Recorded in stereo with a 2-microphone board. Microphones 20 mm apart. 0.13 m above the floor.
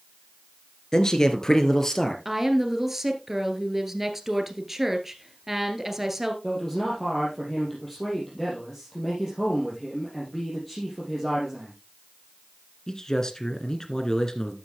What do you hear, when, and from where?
0.9 s a man speaking: 35° left (ahead or behind), 1.8 m; by 2.1 s 25° left (ahead or behind), 2.5 m
2.2 s a woman speaking: 15° right (ahead or behind), 2 m
6.4 s a man speaking: 15° left (ahead or behind), 4 m
12.9 s a man speaking: 30° left (ahead or behind), 1.7 m